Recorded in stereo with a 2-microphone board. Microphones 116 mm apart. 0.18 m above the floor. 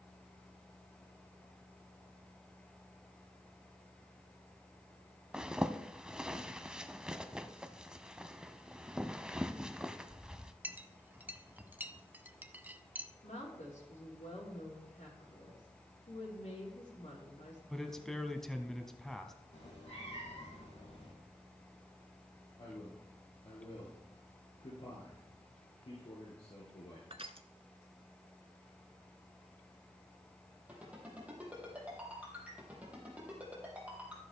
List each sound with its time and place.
5.3 s a zipper: 5° right (ahead or behind), 0.5 m
10.6 s a clink: 15° right (ahead or behind), 0.7 m
13.2 s a woman speaking: 80° left, 5.5 m
17.7 s a man speaking: 5° left (ahead or behind), 1.1 m
19.5 s a cat meowing: 65° left (ahead or behind), 4.5 m
22.6 s a man speaking: 55° left (ahead or behind), 3 m
27.1 s crushing: 50° right (ahead or behind), 0.8 m
30.7 s a ringtone: 10° right (ahead or behind), 4 m